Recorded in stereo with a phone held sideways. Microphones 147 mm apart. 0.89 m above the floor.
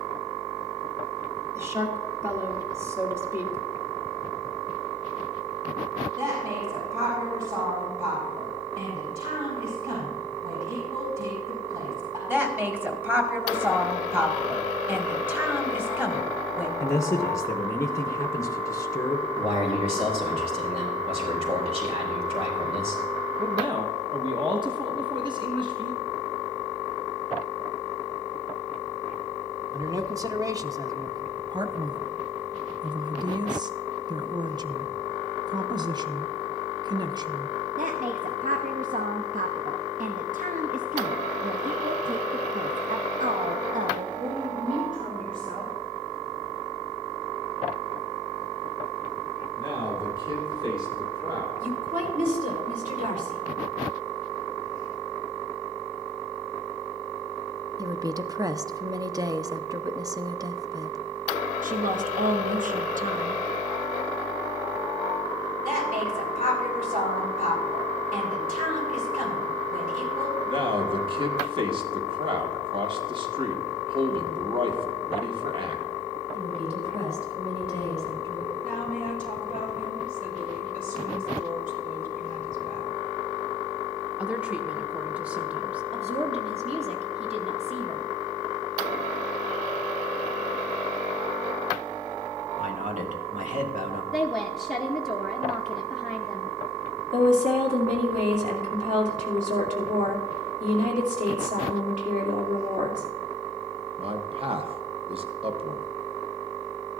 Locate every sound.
1.6 s a woman speaking: 20° right (ahead or behind), 2.0 m
6.2 s a woman speaking: 40° right (ahead or behind), 4.5 m
12.3 s a woman speaking: 15° right (ahead or behind), 1.7 m
16.8 s a man speaking: 20° left (ahead or behind), 0.8 m
19.4 s a man speaking: 45° right (ahead or behind), 4.5 m
23.4 s a man speaking: 30° right (ahead or behind), 0.9 m
29.7 s a man speaking: 25° right (ahead or behind), 0.7 m
31.5 s a man speaking: 30° right (ahead or behind), 0.7 m
37.8 s a woman speaking: 60° right (ahead or behind), 0.6 m
44.2 s a woman speaking: 60° right (ahead or behind), 2.5 m
49.6 s a man speaking: 35° right (ahead or behind), 2 m
51.6 s a woman speaking: 65° right (ahead or behind), 3.5 m
57.8 s a woman speaking: 25° right (ahead or behind), 0.5 m
61.6 s a woman speaking: 60° right (ahead or behind), 0.9 m
65.6 s a woman speaking: 75° right (ahead or behind), 4 m
70.5 s a man speaking: 35° right (ahead or behind), 1.6 m
76.3 s a woman speaking: 45° right (ahead or behind), 5 m
78.6 s a woman speaking: 65° right (ahead or behind), 4 m
84.2 s a woman speaking: 10° right (ahead or behind), 0.9 m
85.9 s a woman speaking: 45° right (ahead or behind), 1.6 m
92.6 s a man speaking: 60° right (ahead or behind), 1.7 m
94.1 s a woman speaking: centre (ahead or behind), 0.7 m
97.1 s a woman speaking: 60° right (ahead or behind), 2.5 m
104.0 s a man speaking: 40° right (ahead or behind), 0.7 m